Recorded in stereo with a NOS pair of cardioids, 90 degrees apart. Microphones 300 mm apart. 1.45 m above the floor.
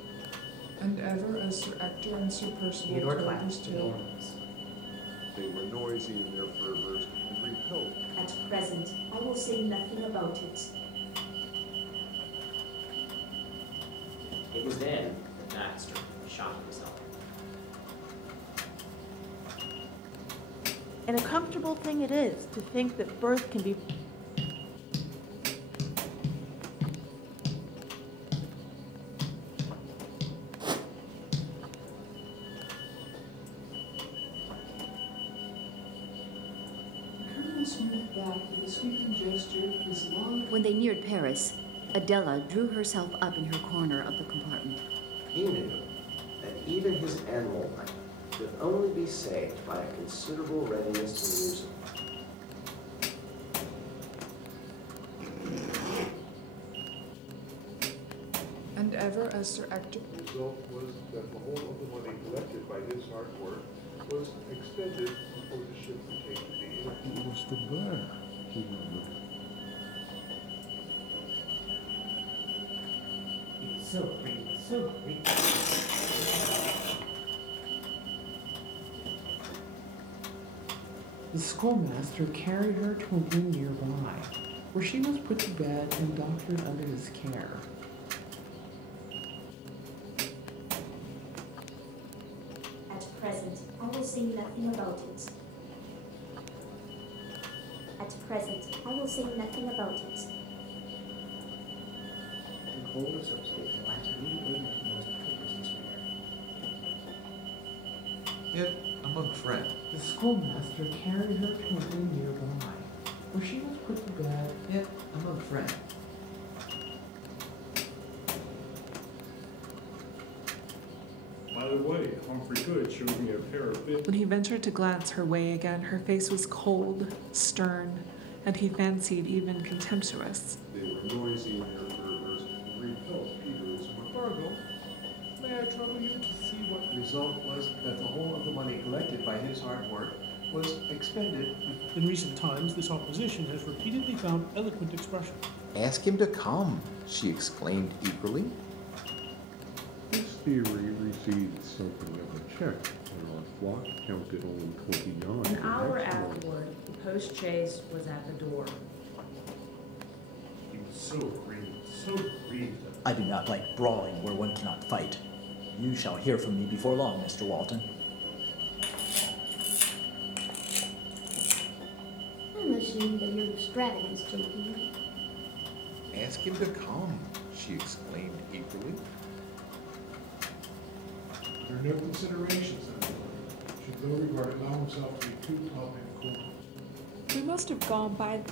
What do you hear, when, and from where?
0.8 s a woman speaking: 70° right, 1.2 m
2.9 s a man speaking: 5° left, 4.5 m
5.4 s a man speaking: 10° right, 1.0 m
8.2 s a woman speaking: 60° right, 3.5 m
14.5 s a man speaking: 50° left, 2.5 m
21.1 s a woman speaking: 5° left, 0.5 m
23.9 s tapping: 25° left, 1.6 m
30.6 s a whoosh: 15° right, 0.5 m
37.2 s a woman speaking: 65° left, 2.5 m
40.5 s a woman speaking: 45° right, 0.6 m
45.3 s a man speaking: 5° left, 4 m
51.1 s a rattle: 10° left, 2.0 m
55.2 s a zipper: 25° right, 1.6 m
58.8 s a woman speaking: 70° right, 0.7 m
60.1 s a man speaking: 5° left, 4.5 m
67.0 s a man speaking: 20° left, 0.9 m
73.6 s a man speaking: 30° right, 1.5 m
75.2 s tearing paper: 25° left, 0.9 m
81.3 s a woman speaking: 30° right, 1.0 m
92.9 s a woman speaking: 70° right, 4 m
98.0 s a woman speaking: 10° right, 0.8 m
102.6 s a man speaking: 5° left, 3 m
108.5 s a man speaking: 60° right, 1.1 m
109.9 s a woman speaking: 15° left, 1.6 m
114.7 s a man speaking: 50° left, 1.0 m
121.5 s a man speaking: 40° left, 2 m
124.1 s a woman speaking: 50° right, 0.6 m
130.7 s a man speaking: 65° right, 3.5 m
134.1 s a man speaking: 40° left, 0.9 m
136.9 s a man speaking: 15° left, 2.5 m
141.9 s a man speaking: 20° right, 0.9 m
145.8 s a man speaking: 15° left, 0.6 m
150.1 s a man speaking: 45° right, 0.6 m
155.4 s a woman speaking: 40° left, 1.4 m
160.7 s a man speaking: 40° right, 2.5 m
163.1 s a man speaking: 10° left, 0.9 m
168.8 s a camera shutter: 50° left, 2 m
170.4 s a camera shutter: 20° left, 1.0 m
172.5 s a woman speaking: 5° left, 1.9 m
176.1 s a man speaking: 30° right, 0.8 m
181.6 s a man speaking: 55° right, 1.5 m
187.3 s a woman speaking: 25° right, 0.5 m